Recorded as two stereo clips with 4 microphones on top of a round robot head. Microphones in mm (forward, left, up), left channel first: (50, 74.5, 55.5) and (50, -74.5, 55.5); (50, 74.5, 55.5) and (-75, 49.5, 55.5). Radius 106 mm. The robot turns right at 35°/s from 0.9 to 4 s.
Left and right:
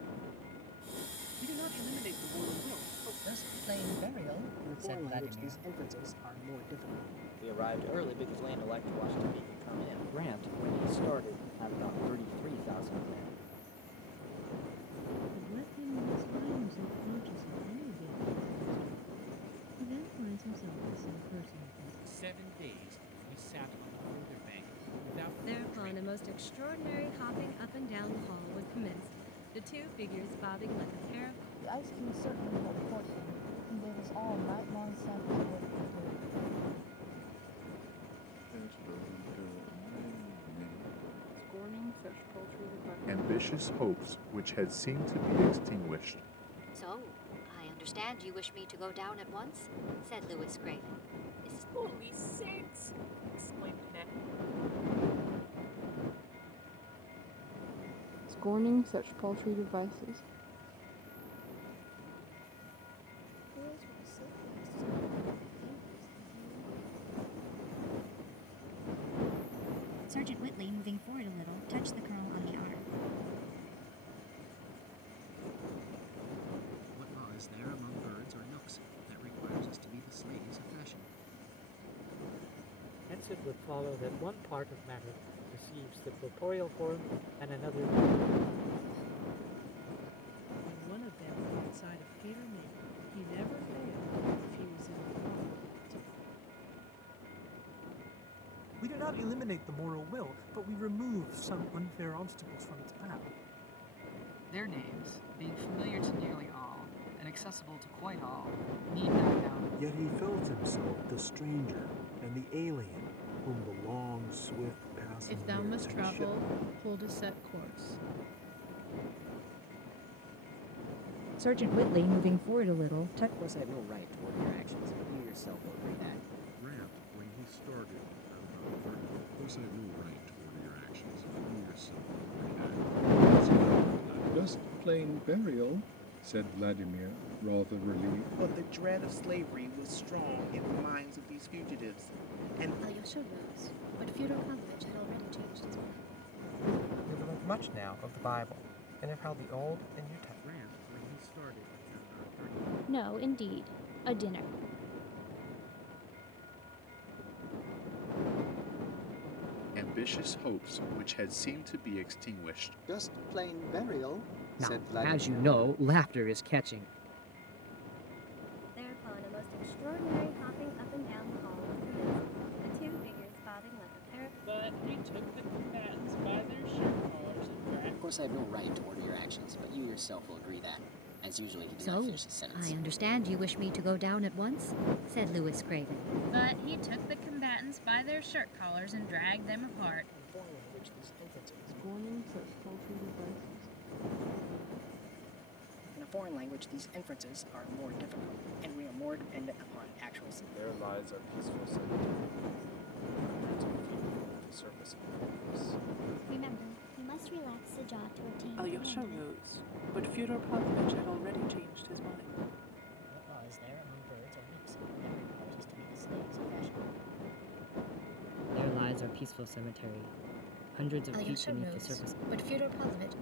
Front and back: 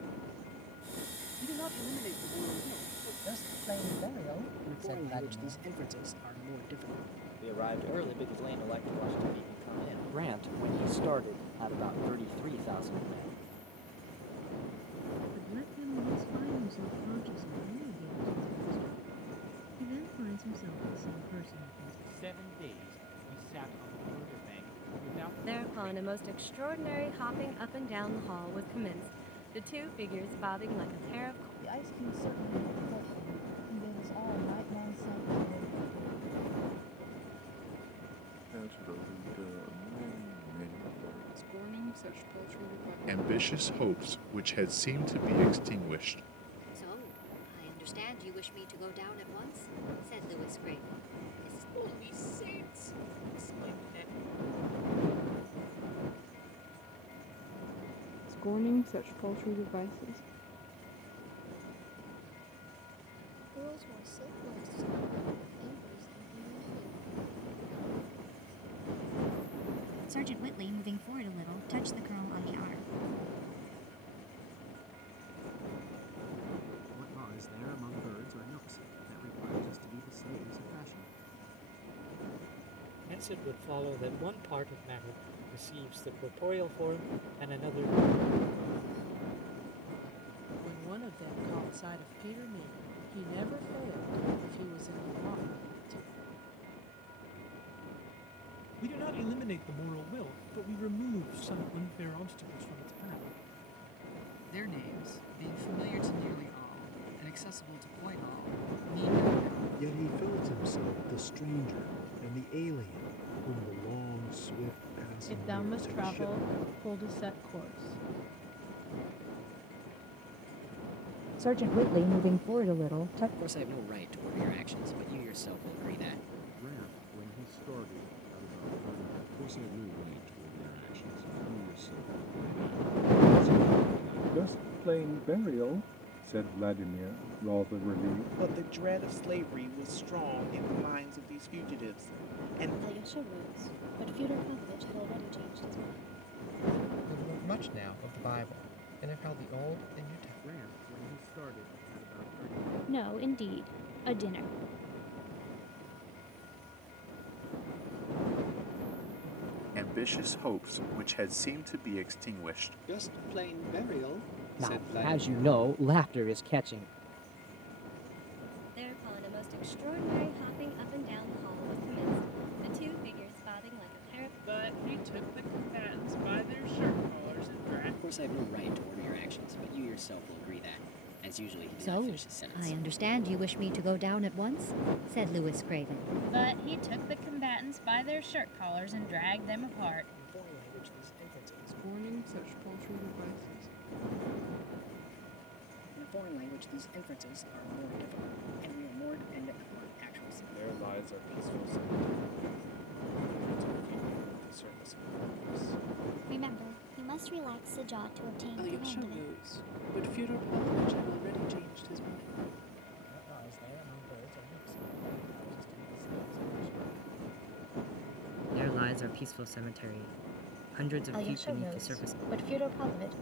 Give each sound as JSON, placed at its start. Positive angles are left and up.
{"t": 1.4, "sound": "a man speaking", "azimuth_deg": -90}
{"t": 3.2, "sound": "a man speaking", "azimuth_deg": -85}
{"t": 4.7, "sound": "a man speaking", "azimuth_deg": -165}
{"t": 7.4, "sound": "a man speaking", "azimuth_deg": 45}
{"t": 10.1, "sound": "a man speaking", "azimuth_deg": 150}
{"t": 15.3, "sound": "a woman speaking", "azimuth_deg": -140}
{"t": 22.1, "sound": "a man speaking", "azimuth_deg": -85}
{"t": 25.5, "sound": "a woman speaking", "azimuth_deg": 115}
{"t": 31.6, "sound": "a woman speaking", "azimuth_deg": 30}
{"t": 38.5, "sound": "a man speaking", "azimuth_deg": 115}
{"t": 41.4, "sound": "a woman speaking", "azimuth_deg": -170}
{"t": 43.1, "sound": "a man speaking", "azimuth_deg": -165}
{"t": 46.8, "sound": "a woman speaking", "azimuth_deg": 5}
{"t": 51.7, "sound": "a woman speaking", "azimuth_deg": -15}
{"t": 58.3, "sound": "a woman speaking", "azimuth_deg": -30}
{"t": 63.5, "sound": "a woman speaking", "azimuth_deg": 140}
{"t": 70.1, "sound": "a woman speaking", "azimuth_deg": -135}
{"t": 76.9, "sound": "a man speaking", "azimuth_deg": -95}
{"t": 83.1, "sound": "a man speaking", "azimuth_deg": 170}
{"t": 90.6, "sound": "a woman speaking", "azimuth_deg": 140}
{"t": 98.8, "sound": "a man speaking", "azimuth_deg": -20}
{"t": 104.5, "sound": "a man speaking", "azimuth_deg": 10}
{"t": 109.8, "sound": "a man speaking", "azimuth_deg": -15}
{"t": 115.3, "sound": "a woman speaking", "azimuth_deg": -75}
{"t": 121.4, "sound": "a woman speaking", "azimuth_deg": -100}
{"t": 123.4, "sound": "a man speaking", "azimuth_deg": -165}
{"t": 126.6, "sound": "a man speaking", "azimuth_deg": -100}
{"t": 129.4, "sound": "a man speaking", "azimuth_deg": -115}
{"t": 134.3, "sound": "a man speaking", "azimuth_deg": -90}
{"t": 138.4, "sound": "a woman speaking", "azimuth_deg": -125}
{"t": 142.8, "sound": "a woman speaking", "azimuth_deg": -115}
{"t": 147.1, "sound": "a man speaking", "azimuth_deg": 15}
{"t": 150.4, "sound": "a man speaking", "azimuth_deg": -95}
{"t": 152.9, "sound": "a woman speaking", "azimuth_deg": 35}
{"t": 159.8, "sound": "a man speaking", "azimuth_deg": 125}
{"t": 162.9, "sound": "a man speaking", "azimuth_deg": 25}
{"t": 164.6, "sound": "a man speaking", "azimuth_deg": -110}
{"t": 168.8, "sound": "a woman speaking", "azimuth_deg": 170}
{"t": 174.4, "sound": "a woman speaking", "azimuth_deg": -145}
{"t": 178.0, "sound": "a man speaking", "azimuth_deg": -30}
{"t": 181.8, "sound": "a woman speaking", "azimuth_deg": -125}
{"t": 186.3, "sound": "a woman speaking", "azimuth_deg": -120}
{"t": 190.2, "sound": "a man speaking", "azimuth_deg": 35}
{"t": 191.7, "sound": "a woman speaking", "azimuth_deg": -160}
{"t": 195.9, "sound": "a man speaking", "azimuth_deg": 0}
{"t": 200.6, "sound": "a man speaking", "azimuth_deg": 30}
{"t": 206.3, "sound": "a woman speaking", "azimuth_deg": 150}
{"t": 208.6, "sound": "a woman speaking", "azimuth_deg": -15}
{"t": 213.1, "sound": "a man speaking", "azimuth_deg": -50}
{"t": 218.6, "sound": "a man speaking", "azimuth_deg": -150}
{"t": 221.1, "sound": "a woman speaking", "azimuth_deg": -85}